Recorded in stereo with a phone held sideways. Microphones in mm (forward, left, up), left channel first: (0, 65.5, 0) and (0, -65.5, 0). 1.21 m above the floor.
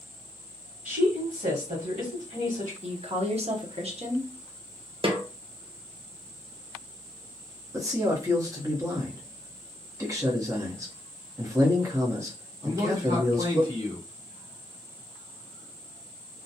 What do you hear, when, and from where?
0.8 s a woman speaking: 75° right (ahead or behind), 1.3 m
2.8 s a woman speaking: 50° right (ahead or behind), 0.8 m
5.0 s a snare drum: 45° right (ahead or behind), 0.6 m
7.7 s a man speaking: 25° right (ahead or behind), 1.0 m
12.6 s a man speaking: 40° right (ahead or behind), 1.6 m